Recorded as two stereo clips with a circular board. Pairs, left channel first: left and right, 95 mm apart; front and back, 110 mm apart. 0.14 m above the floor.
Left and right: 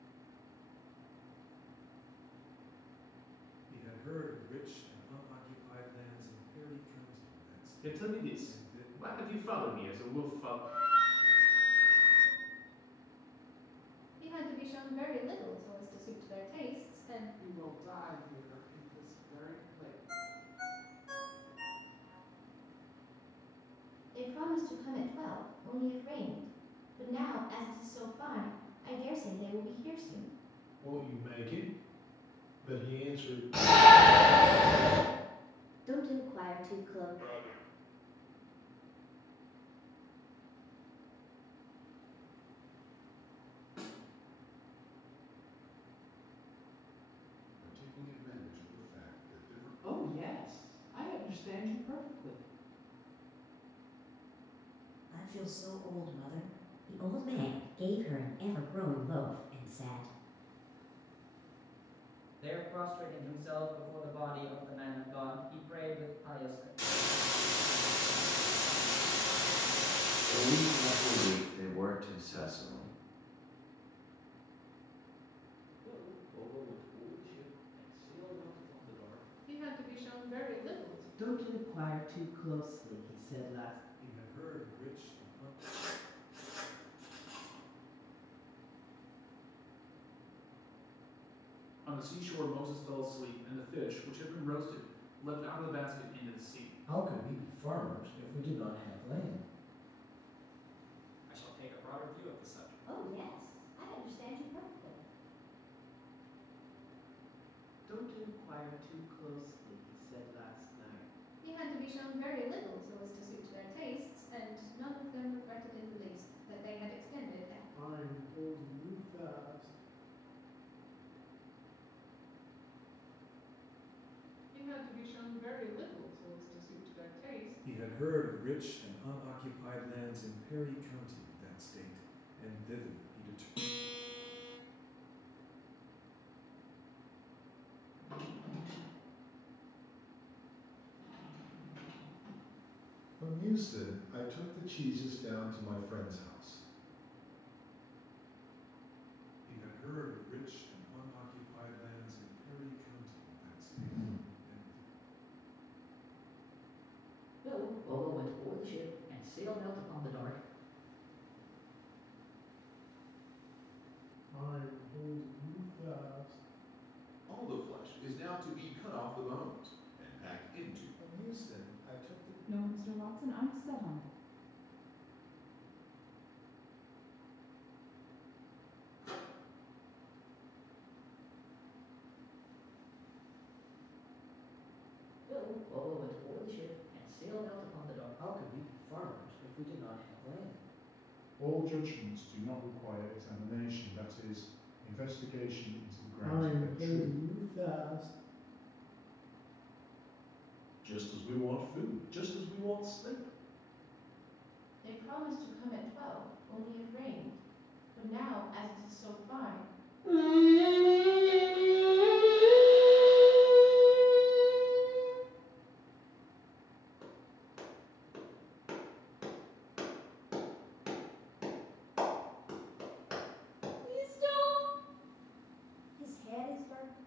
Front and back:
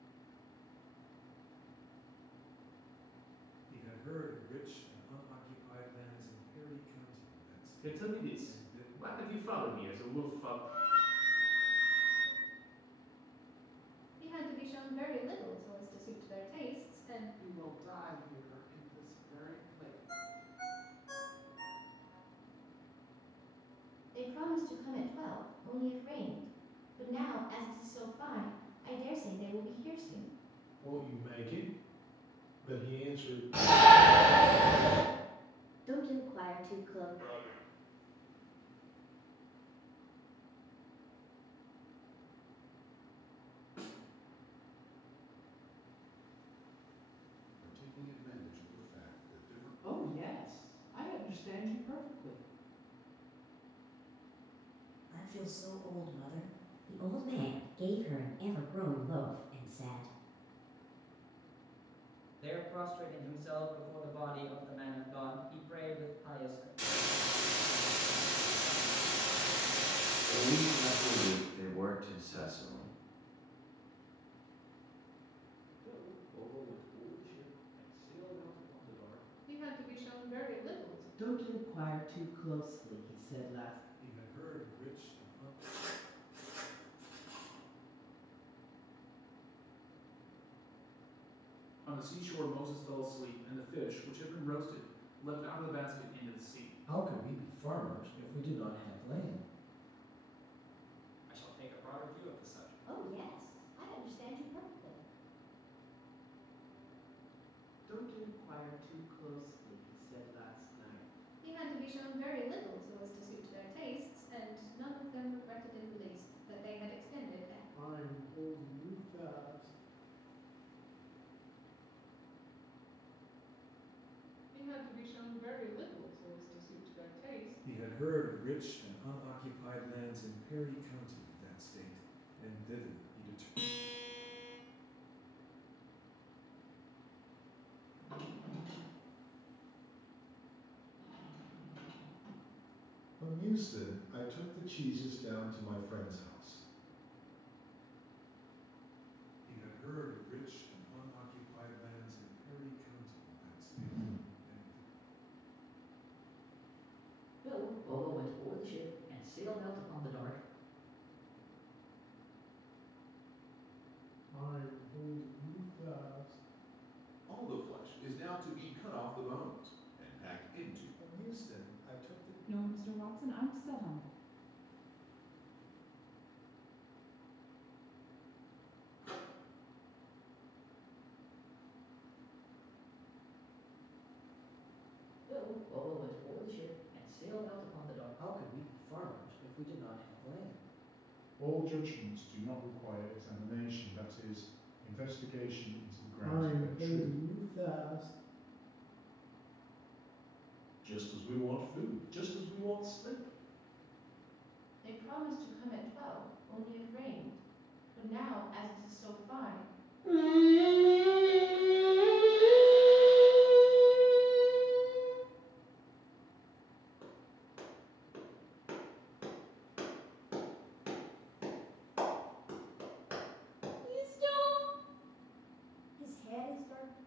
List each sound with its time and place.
3.7 s a man speaking: 45° right, 1.9 m; by 8.8 s 95° left, 2 m
7.8 s a man speaking: 160° left, 1.3 m
10.6 s a flute: 25° right, 0.6 m
14.2 s a woman speaking: 60° left, 1.4 m
17.4 s a woman speaking: 110° left, 1.3 m
20.1 s a ringtone: 15° right, 0.7 m
24.1 s a woman speaking: 50° right, 1.5 m
30.8 s a man speaking: 25° right, 1.8 m
33.5 s a shout: 175° left, 1.2 m
35.9 s a woman speaking: 70° left, 1.8 m
37.2 s a man speaking: 40° left, 1.9 m
43.8 s a snare drum: 10° right, 0.9 m
47.6 s a man speaking: 30° left, 1.7 m
49.8 s a woman speaking: 25° right, 1.3 m
55.1 s a woman speaking: 95° left, 1.9 m
56.9 s a woman speaking: 165° left, 1.3 m
62.4 s a man speaking: 65° right, 1.0 m
66.8 s a hiss: 115° left, 2.0 m
70.3 s a man speaking: 155° left, 1.3 m
75.8 s a man speaking: 45° left, 1.8 m
79.5 s a woman speaking: 15° right, 1.4 m
81.2 s a woman speaking: 35° right, 1.6 m
84.0 s a man speaking: 130° left, 1.0 m
85.6 s writing: 170° right, 0.7 m
91.8 s a man speaking: straight ahead, 1.2 m
96.9 s a man speaking: 60° right, 1.3 m
101.3 s a man speaking: 75° left, 1.3 m
102.8 s a woman speaking: 95° left, 1.5 m
107.9 s a woman speaking: 140° left, 1.1 m
111.4 s a woman speaking: 85° left, 1.5 m
117.7 s a man speaking: 25° right, 1.1 m
124.5 s a woman speaking: 20° left, 2.0 m
127.7 s a man speaking: 175° right, 1.6 m
133.6 s a guitar: 75° left, 0.7 m
138.0 s a drawer: 35° left, 1.4 m
143.2 s a man speaking: 45° right, 1.9 m
149.5 s a man speaking: 95° left, 1.7 m
153.8 s breathing: 100° left, 0.6 m
157.4 s a man speaking: 120° left, 1.2 m
164.3 s a man speaking: 55° right, 1.4 m
167.3 s a man speaking: 30° right, 1.1 m
171.0 s a man speaking: 70° left, 1.3 m
172.5 s a woman speaking: 100° right, 1.6 m
179.0 s a microwave: 60° left, 1.2 m
185.3 s a man speaking: 25° right, 1.5 m
188.2 s a man speaking: 160° left, 1.2 m
191.4 s a man speaking: 110° left, 1.5 m
196.2 s a man speaking: 170° right, 1.4 m
200.8 s a man speaking: 35° left, 1.8 m
204.8 s a woman speaking: 100° left, 1.8 m
210.0 s singing: 100° left, 0.9 m
217.0 s a clap: 155° right, 1.0 m
223.8 s crying: 135° right, 0.6 m
226.0 s a woman speaking: 65° right, 1.2 m